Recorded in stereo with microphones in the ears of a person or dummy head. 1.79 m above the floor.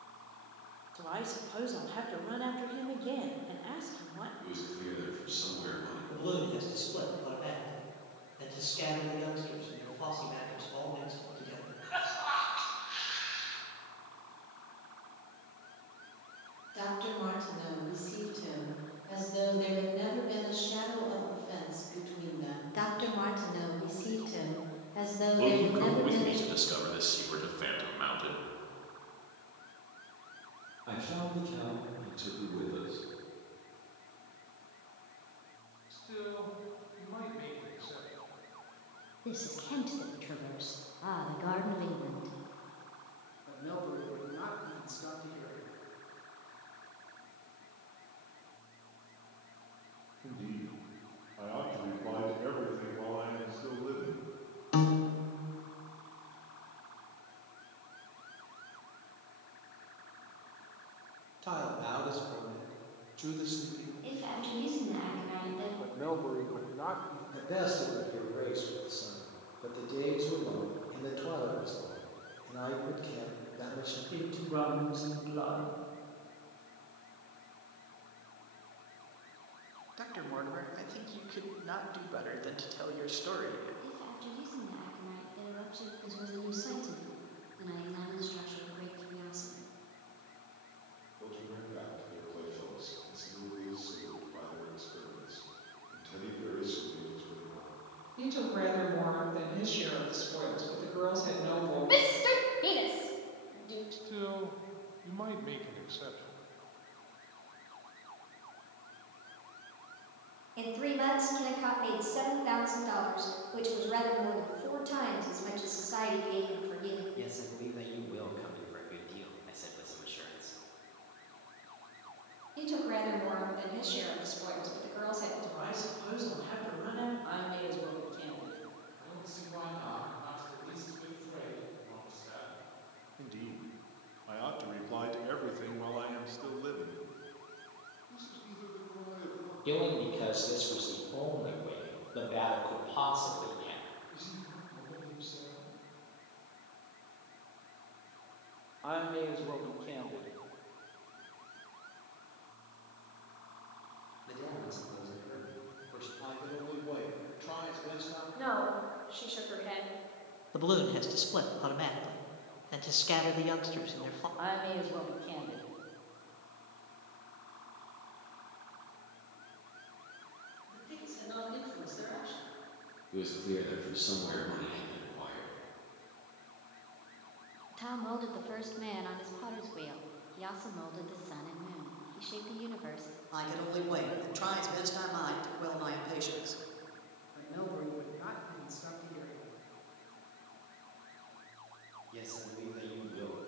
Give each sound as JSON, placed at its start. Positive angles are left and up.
{"t": 0.9, "sound": "a woman speaking", "side_deg": -20, "distance_m": 0.5}
{"t": 4.4, "sound": "a man speaking", "side_deg": -40, "distance_m": 3.0}
{"t": 6.1, "sound": "a man speaking", "side_deg": 45, "distance_m": 2.5}
{"t": 11.8, "sound": "a cough", "side_deg": 5, "distance_m": 0.7}
{"t": 16.7, "sound": "a woman speaking", "side_deg": 40, "distance_m": 3.0}
{"t": 22.7, "sound": "a woman speaking", "side_deg": 40, "distance_m": 0.5}
{"t": 25.4, "sound": "a man speaking", "side_deg": -65, "distance_m": 1.3}
{"t": 30.9, "sound": "a man speaking", "side_deg": -55, "distance_m": 1.4}
{"t": 35.9, "sound": "a man speaking", "side_deg": 50, "distance_m": 0.9}
{"t": 39.2, "sound": "a woman speaking", "side_deg": 45, "distance_m": 0.6}
{"t": 43.5, "sound": "a man speaking", "side_deg": 65, "distance_m": 1.3}
{"t": 50.2, "sound": "a man speaking", "side_deg": -15, "distance_m": 0.7}
{"t": 54.7, "sound": "a piano", "side_deg": 75, "distance_m": 0.5}
{"t": 61.4, "sound": "a man speaking", "side_deg": -25, "distance_m": 1.3}
{"t": 64.0, "sound": "a woman speaking", "side_deg": -35, "distance_m": 1.8}
{"t": 65.8, "sound": "a man speaking", "side_deg": 10, "distance_m": 0.7}
{"t": 67.3, "sound": "a man speaking", "side_deg": 20, "distance_m": 1.3}
{"t": 74.1, "sound": "a woman speaking", "side_deg": -20, "distance_m": 1.5}
{"t": 80.0, "sound": "a man speaking", "side_deg": -70, "distance_m": 0.9}
{"t": 83.8, "sound": "a woman speaking", "side_deg": -75, "distance_m": 0.7}
{"t": 86.0, "sound": "a woman speaking", "side_deg": -60, "distance_m": 1.3}
{"t": 91.2, "sound": "a man speaking", "side_deg": -5, "distance_m": 2.5}
{"t": 98.2, "sound": "a woman speaking", "side_deg": -65, "distance_m": 2.0}
{"t": 101.9, "sound": "a shout", "side_deg": 20, "distance_m": 0.7}
{"t": 103.9, "sound": "a man speaking", "side_deg": -20, "distance_m": 0.6}
{"t": 110.6, "sound": "a woman speaking", "side_deg": -40, "distance_m": 1.2}
{"t": 117.2, "sound": "a man speaking", "side_deg": 10, "distance_m": 0.9}
{"t": 122.6, "sound": "a woman speaking", "side_deg": -50, "distance_m": 1.8}
{"t": 125.4, "sound": "a woman speaking", "side_deg": -75, "distance_m": 2.0}
{"t": 127.2, "sound": "a woman speaking", "side_deg": -75, "distance_m": 1.4}
{"t": 129.0, "sound": "a man speaking", "side_deg": -55, "distance_m": 1.9}
{"t": 133.2, "sound": "a man speaking", "side_deg": -70, "distance_m": 0.8}
{"t": 138.1, "sound": "a man speaking", "side_deg": 45, "distance_m": 1.3}
{"t": 139.7, "sound": "a man speaking", "side_deg": 30, "distance_m": 0.7}
{"t": 144.1, "sound": "a man speaking", "side_deg": 20, "distance_m": 1.1}
{"t": 148.8, "sound": "a woman speaking", "side_deg": 5, "distance_m": 0.6}
{"t": 154.3, "sound": "a man speaking", "side_deg": 55, "distance_m": 1.4}
{"t": 156.2, "sound": "a man speaking", "side_deg": 30, "distance_m": 1.5}
{"t": 158.3, "sound": "a woman speaking", "side_deg": 0, "distance_m": 1.5}
{"t": 160.5, "sound": "a man speaking", "side_deg": 70, "distance_m": 0.6}
{"t": 164.4, "sound": "a woman speaking", "side_deg": -10, "distance_m": 0.5}
{"t": 170.7, "sound": "a man speaking", "side_deg": 75, "distance_m": 3.0}
{"t": 173.1, "sound": "a man speaking", "side_deg": 40, "distance_m": 0.8}
{"t": 177.7, "sound": "a woman speaking", "side_deg": 0, "distance_m": 0.5}
{"t": 183.3, "sound": "a man speaking", "side_deg": -80, "distance_m": 1.2}
{"t": 187.3, "sound": "a man speaking", "side_deg": 60, "distance_m": 1.0}
{"t": 192.1, "sound": "a man speaking", "side_deg": -30, "distance_m": 0.9}